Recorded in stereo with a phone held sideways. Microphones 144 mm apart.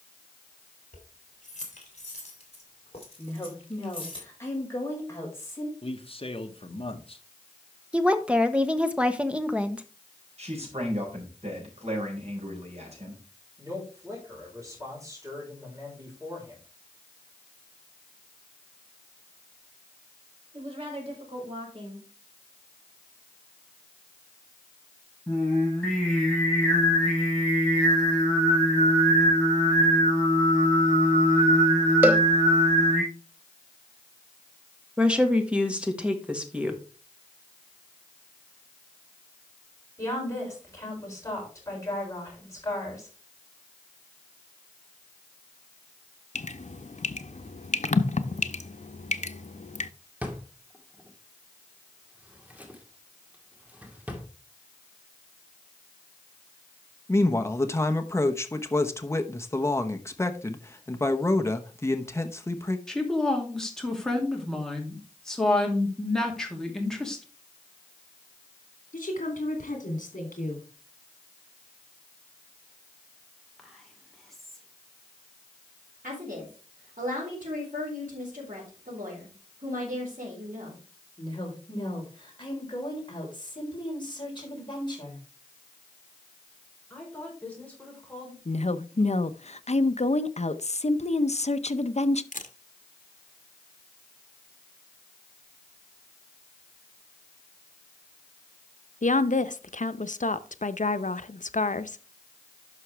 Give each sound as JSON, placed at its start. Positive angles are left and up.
{"t": 0.9, "sound": "keys jangling", "side_deg": 65, "distance_m": 2.5}
{"t": 3.2, "sound": "a woman speaking", "side_deg": 20, "distance_m": 5.0}
{"t": 5.8, "sound": "a man speaking", "side_deg": 45, "distance_m": 1.3}
{"t": 7.9, "sound": "a woman speaking", "side_deg": -10, "distance_m": 0.9}
{"t": 10.4, "sound": "a man speaking", "side_deg": -50, "distance_m": 4.5}
{"t": 13.6, "sound": "a man speaking", "side_deg": -25, "distance_m": 4.5}
{"t": 20.5, "sound": "a woman speaking", "side_deg": -45, "distance_m": 4.5}
{"t": 25.3, "sound": "singing", "side_deg": 10, "distance_m": 6.0}
{"t": 32.0, "sound": "a cowbell", "side_deg": -15, "distance_m": 0.8}
{"t": 35.0, "sound": "a woman speaking", "side_deg": -10, "distance_m": 1.5}
{"t": 40.0, "sound": "a woman speaking", "side_deg": 25, "distance_m": 7.5}
{"t": 46.4, "sound": "dripping", "side_deg": 60, "distance_m": 0.6}
{"t": 50.2, "sound": "a drawer", "side_deg": -10, "distance_m": 1.9}
{"t": 57.1, "sound": "a woman speaking", "side_deg": 20, "distance_m": 1.0}
{"t": 62.9, "sound": "a woman speaking", "side_deg": 5, "distance_m": 2.5}
{"t": 68.9, "sound": "a woman speaking", "side_deg": 70, "distance_m": 3.0}
{"t": 73.6, "sound": "whispering", "side_deg": 0, "distance_m": 3.0}
{"t": 76.0, "sound": "a woman speaking", "side_deg": -80, "distance_m": 4.0}
{"t": 81.2, "sound": "a woman speaking", "side_deg": 35, "distance_m": 4.0}
{"t": 86.9, "sound": "a woman speaking", "side_deg": 10, "distance_m": 4.0}
{"t": 88.5, "sound": "a woman speaking", "side_deg": 55, "distance_m": 0.7}
{"t": 92.3, "sound": "a camera shutter", "side_deg": 75, "distance_m": 1.1}
{"t": 99.0, "sound": "a woman speaking", "side_deg": 70, "distance_m": 0.6}